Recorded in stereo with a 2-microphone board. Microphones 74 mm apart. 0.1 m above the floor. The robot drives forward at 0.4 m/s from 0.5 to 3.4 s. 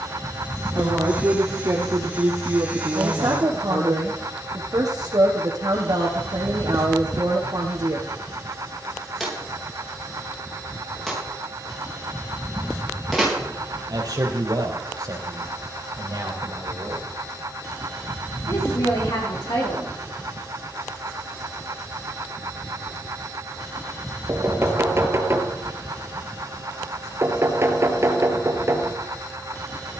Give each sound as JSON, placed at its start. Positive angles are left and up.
{"t": 0.7, "sound": "a woman speaking", "side_deg": -45, "distance_m": 2.5}
{"t": 3.0, "sound": "a woman speaking", "side_deg": -60, "distance_m": 2.5}
{"t": 9.2, "sound": "a drawer", "side_deg": 5, "distance_m": 9.0}
{"t": 13.9, "sound": "a man speaking", "side_deg": -65, "distance_m": 4.0}
{"t": 18.5, "sound": "a woman speaking", "side_deg": 65, "distance_m": 6.5}
{"t": 24.3, "sound": "knocking", "side_deg": -40, "distance_m": 1.8}